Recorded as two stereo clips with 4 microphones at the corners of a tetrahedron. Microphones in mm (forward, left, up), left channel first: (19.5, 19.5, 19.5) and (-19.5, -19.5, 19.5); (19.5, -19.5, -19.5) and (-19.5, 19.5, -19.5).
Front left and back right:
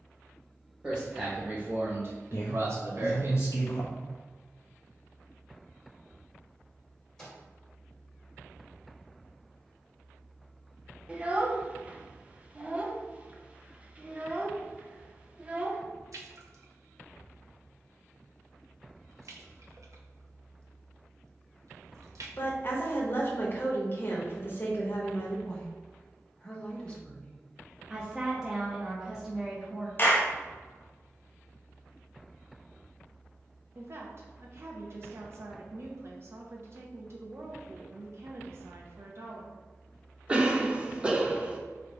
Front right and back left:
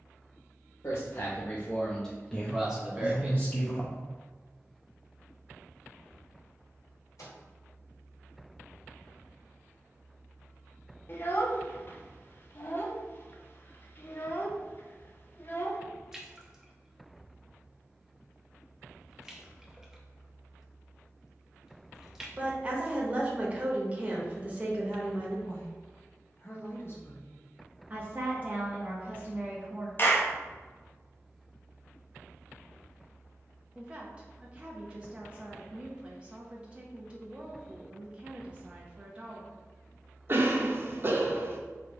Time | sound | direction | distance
0.8 | a man speaking | 55° right | 1.0 m
2.3 | a man speaking | 15° left | 0.6 m
7.2 | a microwave | 35° right | 1.9 m
11.1 | a child speaking | 75° right | 0.6 m
16.1 | a splash | 145° right | 0.6 m
22.4 | a woman speaking | 75° left | 0.9 m
25.5 | a woman speaking | 20° right | 1.0 m
27.9 | a woman speaking | 150° left | 0.8 m
30.0 | a clap | straight ahead | 0.8 m
33.8 | a woman speaking | 160° right | 0.6 m
40.3 | a cough | 160° left | 0.6 m